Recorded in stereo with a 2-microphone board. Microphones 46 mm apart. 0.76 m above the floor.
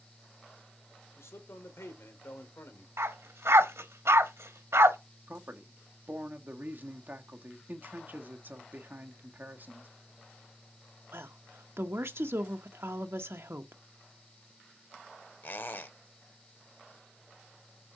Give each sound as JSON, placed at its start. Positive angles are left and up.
{"t": 1.2, "sound": "a man speaking", "side_deg": 75, "distance_m": 2.0}
{"t": 3.0, "sound": "a dog barking", "side_deg": -85, "distance_m": 1.7}
{"t": 5.3, "sound": "a man speaking", "side_deg": -45, "distance_m": 1.3}
{"t": 11.1, "sound": "a woman speaking", "side_deg": -65, "distance_m": 1.2}
{"t": 15.4, "sound": "a squeak", "side_deg": 50, "distance_m": 1.0}